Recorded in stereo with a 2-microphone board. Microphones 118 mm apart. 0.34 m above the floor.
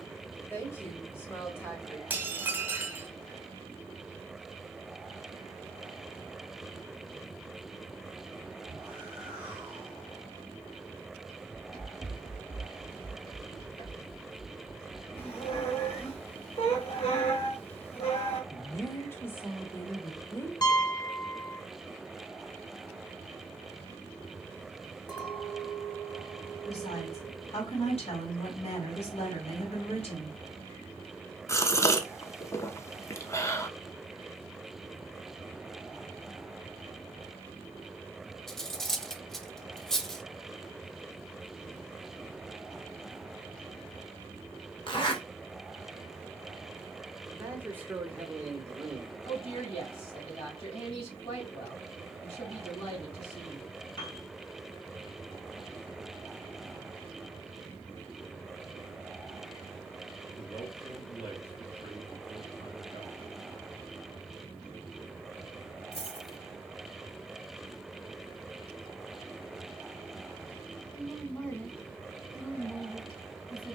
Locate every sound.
0.5 s a woman speaking: 20° left (ahead or behind), 1.6 m
2.1 s dishes clattering: 15° right (ahead or behind), 0.7 m
8.6 s a whoosh: 20° right (ahead or behind), 1.4 m
11.5 s running footsteps: 40° left (ahead or behind), 3.5 m; by 16.2 s 80° left, 1.8 m
15.2 s a squeak: 60° left (ahead or behind), 1.6 m
18.5 s a woman speaking: 20° left (ahead or behind), 1.0 m
20.6 s a piano: 35° left (ahead or behind), 0.7 m
25.1 s a clink: 35° left (ahead or behind), 1.1 m
26.7 s a woman speaking: 55° left (ahead or behind), 1.8 m
31.5 s a gasp: 25° left (ahead or behind), 0.6 m
38.5 s cutlery clinking: 5° left (ahead or behind), 0.6 m
44.9 s a zipper: 45° left (ahead or behind), 1.2 m
47.3 s a man speaking: 15° right (ahead or behind), 0.8 m
49.2 s a woman speaking: 50° left (ahead or behind), 3.5 m
54.0 s a piano: 40° left (ahead or behind), 1.2 m
60.4 s a man speaking: 60° left (ahead or behind), 3 m
65.9 s a dropped coin: 50° left (ahead or behind), 3.5 m
70.9 s a woman speaking: 15° left (ahead or behind), 1.2 m